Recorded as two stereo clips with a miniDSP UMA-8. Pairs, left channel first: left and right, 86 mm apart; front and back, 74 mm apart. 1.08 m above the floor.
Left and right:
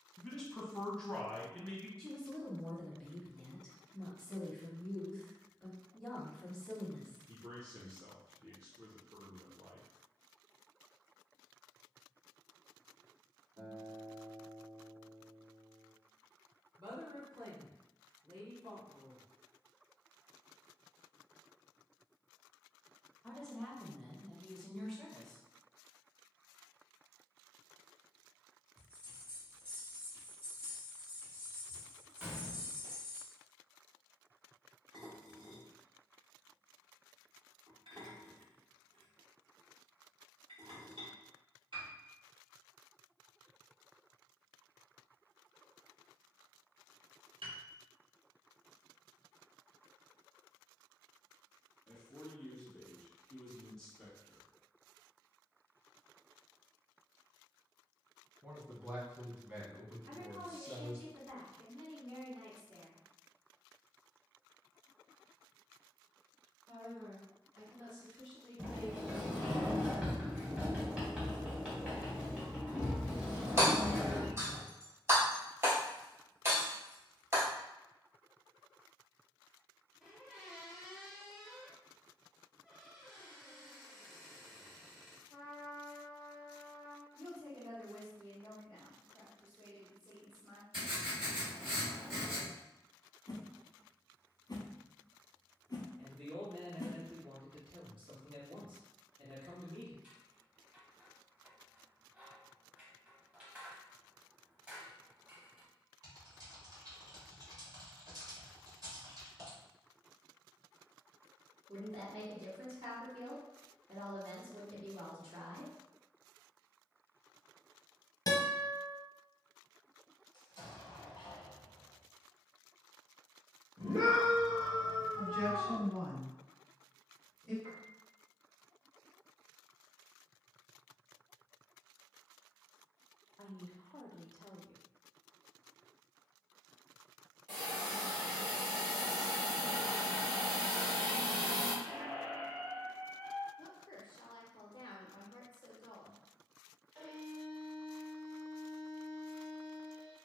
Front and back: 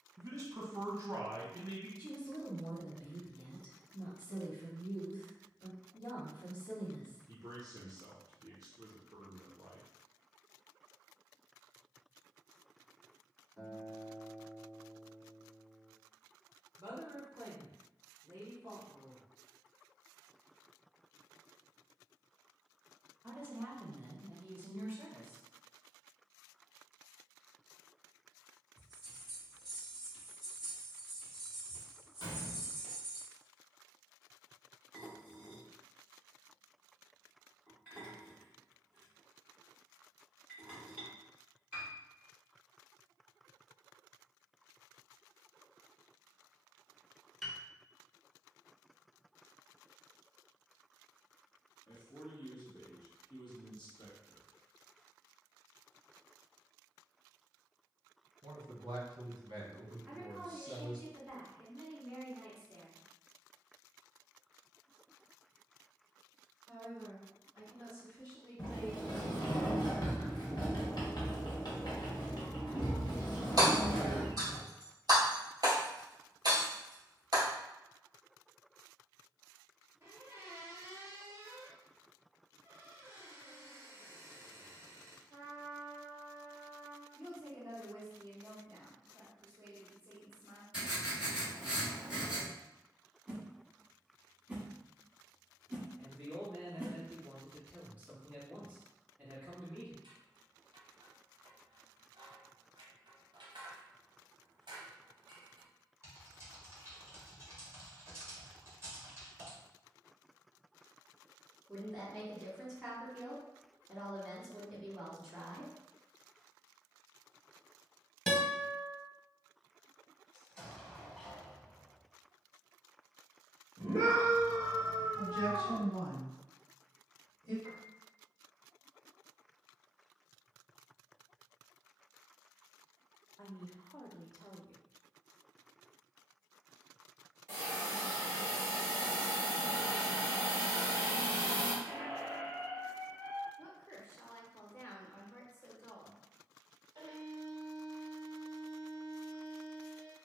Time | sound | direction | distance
0.2 | a man speaking | 170° left | 0.8 m
2.0 | a woman speaking | 5° left | 1.1 m
7.3 | a man speaking | 140° right | 0.6 m
13.6 | a guitar | 110° right | 1.8 m
16.8 | a woman speaking | 130° right | 1.2 m
23.2 | a woman speaking | 170° left | 0.7 m
28.8 | a bell | 90° right | 1.1 m
32.2 | a gunshot | 15° right | 0.8 m
34.9 | dishes clattering | 110° right | 1.5 m
41.7 | a piano | 115° right | 1.8 m
47.4 | a piano | 90° right | 0.5 m
51.9 | a man speaking | 5° left | 1.1 m
58.4 | a man speaking | 160° right | 1.0 m
60.1 | a woman speaking | 95° right | 1.9 m
66.7 | a woman speaking | 135° right | 1.8 m
68.6 | a sliding door | 10° right | 1.3 m
73.6 | hammering | 145° right | 1.9 m
80.0 | a squeak | 175° right | 0.8 m
85.3 | a trumpet | 35° right | 1.2 m
87.2 | a woman speaking | 120° right | 1.7 m
90.7 | writing | 105° right | 1.9 m
93.3 | a whoosh | 110° left | 0.8 m
96.0 | a man speaking | 105° right | 1.2 m
100.0 | scissors | 165° right | 0.8 m
106.0 | typing on a keyboard | 130° right | 1.3 m
111.7 | a woman speaking | 95° right | 1.8 m
118.3 | a guitar | 75° left | 1.1 m
120.3 | an explosion | 80° left | 1.1 m
123.8 | a scream | 125° right | 1.4 m
125.2 | a woman speaking | 5° left | 1.3 m
127.6 | a piano | 125° right | 1.1 m
133.4 | a woman speaking | 40° left | 0.5 m
137.5 | a hiss | 125° right | 1.6 m
141.8 | a squeak | 115° right | 1.6 m
143.6 | a woman speaking | 60° left | 0.7 m
146.9 | a violin | 160° right | 0.8 m